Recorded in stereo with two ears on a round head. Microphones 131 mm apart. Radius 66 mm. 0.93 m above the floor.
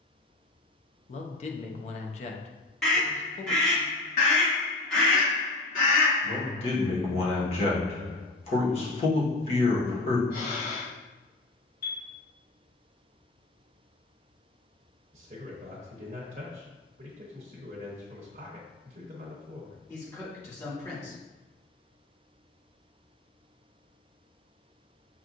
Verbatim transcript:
Love did make one abject. It was full. Love did make one abject, for it was full of fear of hurt. The cigarette box he did not touch, but he took some cigarette ends from his pocket and threw them on the floor. He's cook to some prince.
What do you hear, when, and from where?
1.1 s a man speaking: 45° left (ahead or behind), 0.7 m
2.8 s a scream: 5° left (ahead or behind), 1.1 m
4.2 s a scream: 55° left (ahead or behind), 1.9 m
6.2 s a man speaking: 45° left (ahead or behind), 1.2 m
10.3 s breathing: 70° left (ahead or behind), 2.0 m
11.8 s a chime: 65° left (ahead or behind), 1.3 m
15.1 s a man speaking: 45° right (ahead or behind), 0.9 m
19.9 s a man speaking: 20° left (ahead or behind), 1.8 m